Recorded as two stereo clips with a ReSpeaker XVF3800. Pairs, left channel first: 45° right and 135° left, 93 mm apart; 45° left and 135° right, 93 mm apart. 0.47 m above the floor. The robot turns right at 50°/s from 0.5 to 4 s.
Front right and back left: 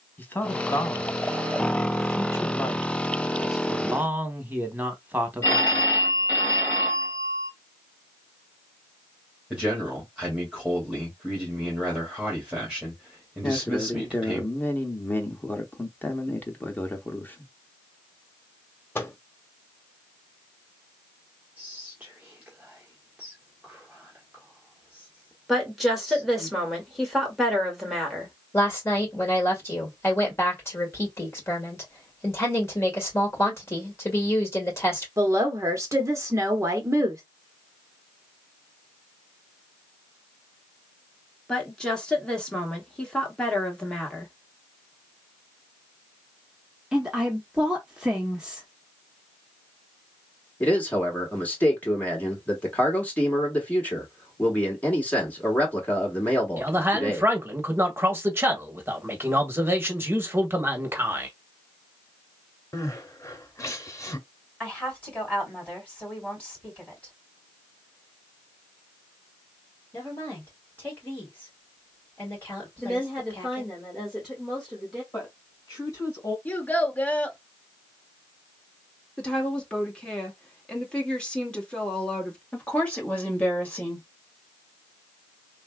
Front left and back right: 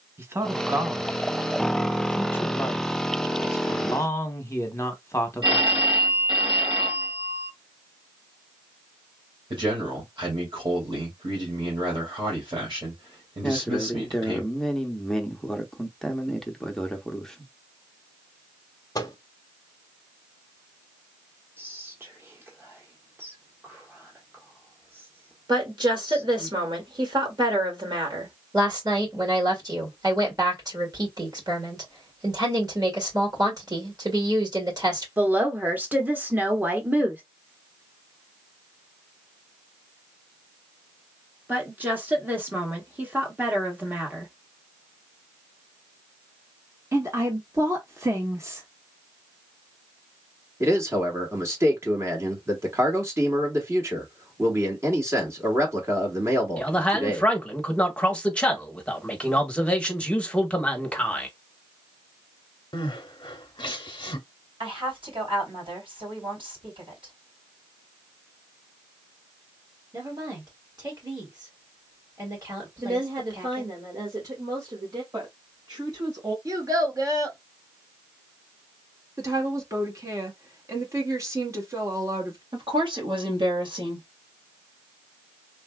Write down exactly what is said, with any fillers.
He thought of God, and since it was so long he had not thought of God. The general eyed me coldly, greeted me in rather haughty fashion, and dismissed me to pay. There are many, many who are contaminated by the revolution. Streetlights Chronicles. But just at this moment, he thought better of the matter. Last night, when I left you, I went back to repeat the experiment, intending to make a small quantity to be used in the test. Below her stood the snow-white moose. But just at this moment, he thought better of the matter. And I bought things. It is, however, a mistake to imagine that the cargo steamer of the future will be in any sense a replica of the mail boat. On the other hand, today. Franklin could not cross the channel without making observations useful to mankind. I have to go out, Mother, so we won't speak of it. Never mind. Take these. And the Count placed the men had the to packet. Find them, and as it took most of the day. But true to its old... You go, girl! The title was Boadicea, and the figures seemed to fill all out of... Of course it was embarrassing.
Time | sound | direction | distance
0.2 | a man speaking | 95° right | 0.8 m
5.4 | a phone ringing | 105° right | 1.8 m
9.5 | a man speaking | 145° right | 1.7 m
13.4 | a man speaking | 30° right | 0.7 m
18.9 | a microwave | 10° left | 0.8 m
21.6 | whispering | 165° right | 1.3 m
25.5 | a woman speaking | 140° right | 1.6 m
28.5 | a woman speaking | 100° right | 2.0 m
35.2 | a woman speaking | 165° left | 1.0 m
41.5 | a woman speaking | 110° right | 1.1 m
46.9 | a woman speaking | 150° right | 0.8 m
50.6 | a man speaking | 105° right | 1.4 m
56.6 | a man speaking | 110° left | 0.8 m
62.7 | crying | 10° left | 0.6 m
64.6 | a woman speaking | 120° right | 2.5 m
69.9 | a woman speaking | 110° right | 2 m
72.8 | a woman speaking | 140° right | 1.8 m
75.1 | a woman speaking | 90° right | 2 m
76.5 | a child speaking | 110° right | 1.1 m
79.2 | a woman speaking | 120° right | 1.3 m
82.5 | a woman speaking | 120° right | 1.5 m